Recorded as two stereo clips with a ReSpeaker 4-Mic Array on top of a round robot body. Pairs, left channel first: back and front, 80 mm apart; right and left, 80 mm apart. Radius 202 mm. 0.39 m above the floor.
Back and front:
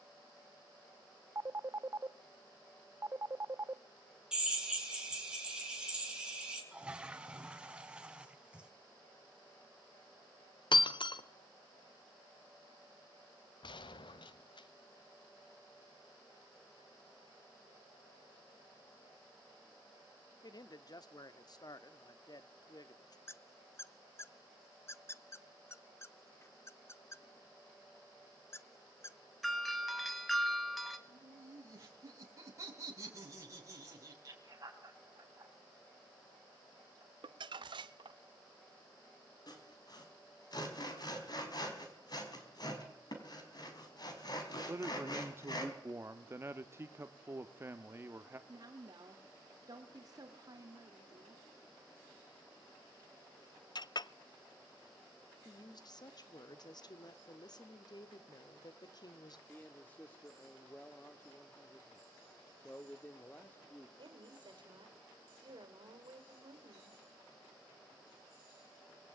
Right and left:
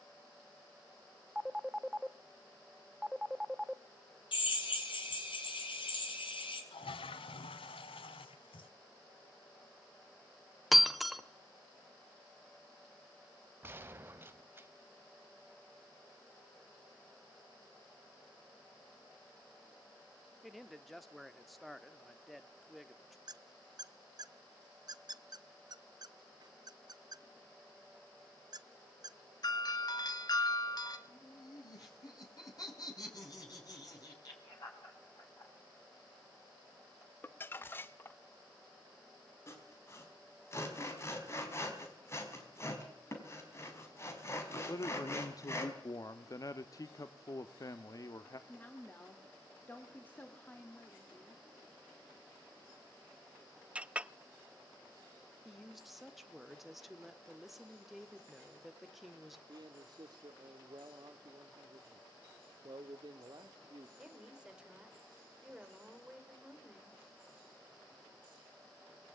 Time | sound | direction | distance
1.4 | a phone ringing | 5° left | 0.8 m
4.3 | a drill | 80° right | 5.5 m
6.7 | a toilet flushing | 80° right | 0.6 m
10.7 | breaking glass | straight behind | 1.5 m
13.6 | a gunshot | 155° left | 0.6 m
20.4 | a man speaking | straight behind | 1.3 m
23.3 | a squeak | 125° left | 0.7 m
29.4 | a doorbell | 90° right | 2.5 m
31.1 | laughter | 50° right | 5.5 m
37.2 | crumpling | 25° right | 0.6 m
39.5 | sawing | 145° right | 4.5 m
44.7 | a man speaking | 55° right | 1.2 m
48.5 | a woman speaking | 25° right | 2.5 m
53.8 | a clink | 165° left | 0.6 m
55.5 | a woman speaking | straight behind | 2.0 m
59.5 | a man speaking | 115° left | 1.4 m
64.0 | a woman speaking | 10° left | 3 m